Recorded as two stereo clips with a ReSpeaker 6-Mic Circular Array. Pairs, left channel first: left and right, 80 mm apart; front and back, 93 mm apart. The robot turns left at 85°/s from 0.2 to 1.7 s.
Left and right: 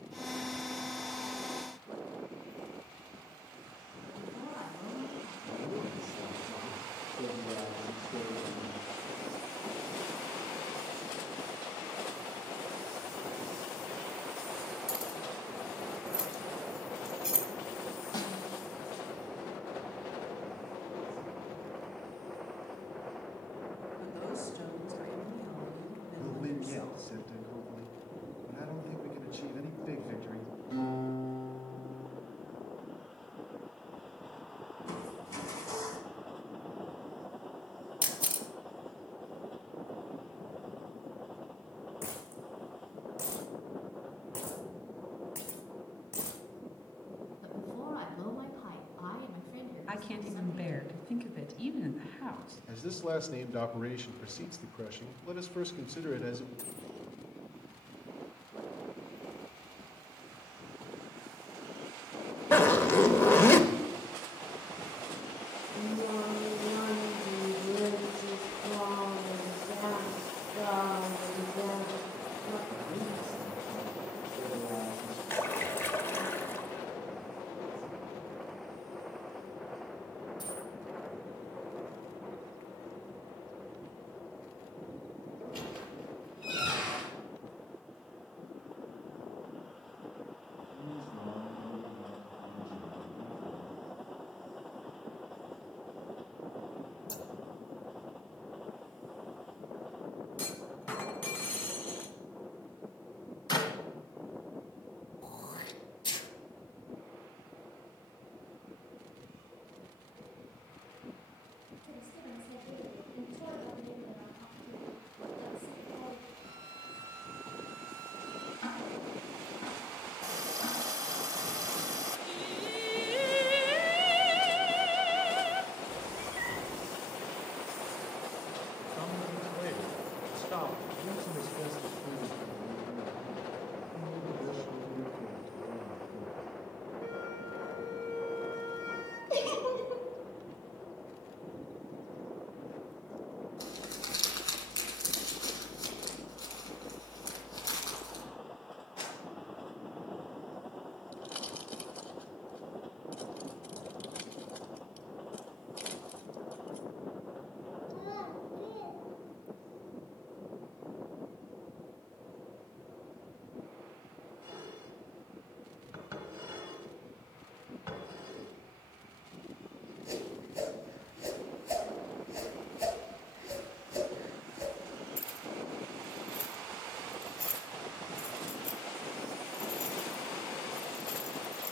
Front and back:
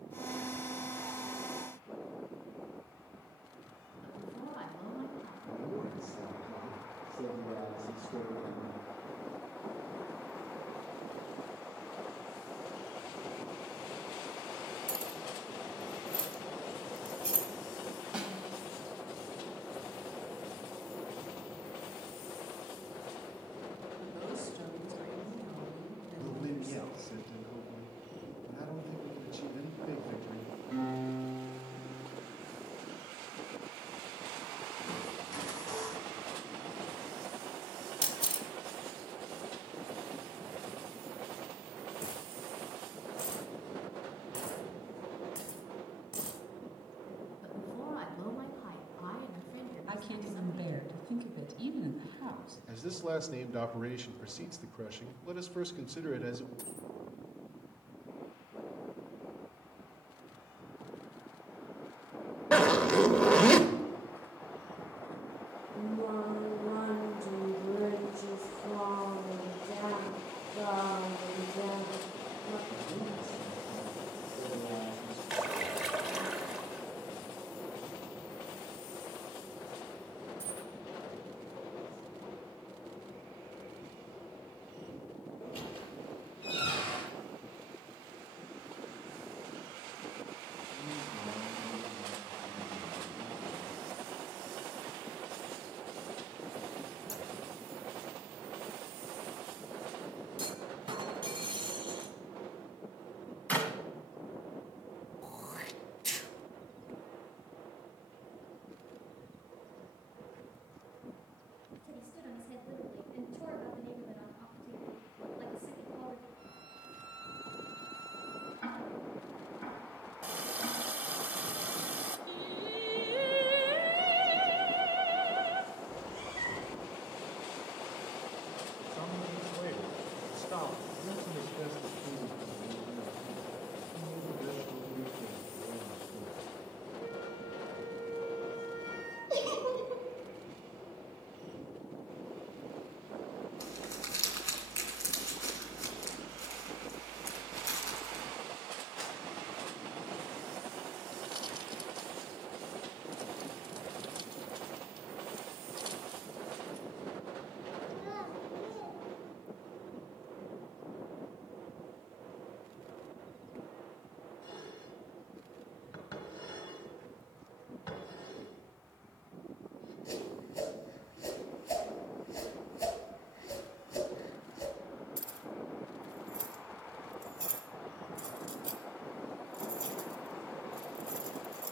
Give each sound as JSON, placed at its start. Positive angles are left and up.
{"t": 4.0, "sound": "a woman speaking", "azimuth_deg": 20, "distance_m": 3.5}
{"t": 5.4, "sound": "a man speaking", "azimuth_deg": 45, "distance_m": 6.0}
{"t": 14.9, "sound": "keys jangling", "azimuth_deg": -5, "distance_m": 2.5}
{"t": 18.1, "sound": "a snare drum", "azimuth_deg": 105, "distance_m": 1.4}
{"t": 24.0, "sound": "a woman speaking", "azimuth_deg": 130, "distance_m": 2.0}
{"t": 26.2, "sound": "a man speaking", "azimuth_deg": 30, "distance_m": 2.0}
{"t": 30.7, "sound": "a guitar", "azimuth_deg": 75, "distance_m": 5.5}
{"t": 34.8, "sound": "crushing", "azimuth_deg": 45, "distance_m": 3.5}
{"t": 38.0, "sound": "a camera shutter", "azimuth_deg": -20, "distance_m": 1.7}
{"t": 42.0, "sound": "a dropped coin", "azimuth_deg": -30, "distance_m": 4.0}
{"t": 47.4, "sound": "a woman speaking", "azimuth_deg": 50, "distance_m": 3.5}
{"t": 49.9, "sound": "a woman speaking", "azimuth_deg": 160, "distance_m": 2.5}
{"t": 52.7, "sound": "a man speaking", "azimuth_deg": 115, "distance_m": 0.9}
{"t": 56.6, "sound": "a dropped coin", "azimuth_deg": 40, "distance_m": 1.2}
{"t": 62.5, "sound": "a zipper", "azimuth_deg": 70, "distance_m": 1.0}
{"t": 65.8, "sound": "singing", "azimuth_deg": 55, "distance_m": 5.5}
{"t": 72.7, "sound": "a man speaking", "azimuth_deg": 15, "distance_m": 8.5}
{"t": 75.3, "sound": "a splash", "azimuth_deg": 100, "distance_m": 1.5}
{"t": 80.4, "sound": "a dropped coin", "azimuth_deg": 70, "distance_m": 5.0}
{"t": 85.4, "sound": "a squeak", "azimuth_deg": -5, "distance_m": 6.0}
{"t": 90.7, "sound": "a man speaking", "azimuth_deg": 110, "distance_m": 3.5}
{"t": 97.1, "sound": "scissors", "azimuth_deg": 90, "distance_m": 1.7}
{"t": 100.4, "sound": "a clunk", "azimuth_deg": 155, "distance_m": 2.0}
{"t": 103.5, "sound": "a clap", "azimuth_deg": 70, "distance_m": 2.5}
{"t": 105.2, "sound": "throat clearing", "azimuth_deg": 85, "distance_m": 0.9}
{"t": 111.8, "sound": "a woman speaking", "azimuth_deg": 75, "distance_m": 6.0}
{"t": 116.4, "sound": "a violin", "azimuth_deg": 75, "distance_m": 6.0}
{"t": 118.6, "sound": "ticking", "azimuth_deg": 60, "distance_m": 6.0}
{"t": 120.2, "sound": "a running tap", "azimuth_deg": -110, "distance_m": 0.8}
{"t": 122.3, "sound": "singing", "azimuth_deg": -175, "distance_m": 0.7}
{"t": 125.9, "sound": "a cat meowing", "azimuth_deg": -30, "distance_m": 3.5}
{"t": 128.9, "sound": "a man speaking", "azimuth_deg": 25, "distance_m": 1.5}
{"t": 131.0, "sound": "a man speaking", "azimuth_deg": 75, "distance_m": 3.0}
{"t": 137.0, "sound": "a flute", "azimuth_deg": 40, "distance_m": 7.5}
{"t": 139.3, "sound": "a giggle", "azimuth_deg": 135, "distance_m": 2.0}
{"t": 143.6, "sound": "crumpling", "azimuth_deg": 55, "distance_m": 2.5}
{"t": 149.0, "sound": "a clap", "azimuth_deg": 90, "distance_m": 4.5}
{"t": 151.1, "sound": "a pop", "azimuth_deg": 160, "distance_m": 1.3}
{"t": 157.9, "sound": "a child speaking", "azimuth_deg": 100, "distance_m": 3.0}
{"t": 164.4, "sound": "dishes clattering", "azimuth_deg": -30, "distance_m": 2.5}
{"t": 170.1, "sound": "a whoosh", "azimuth_deg": -40, "distance_m": 3.0}
{"t": 175.2, "sound": "keys jangling", "azimuth_deg": 135, "distance_m": 2.0}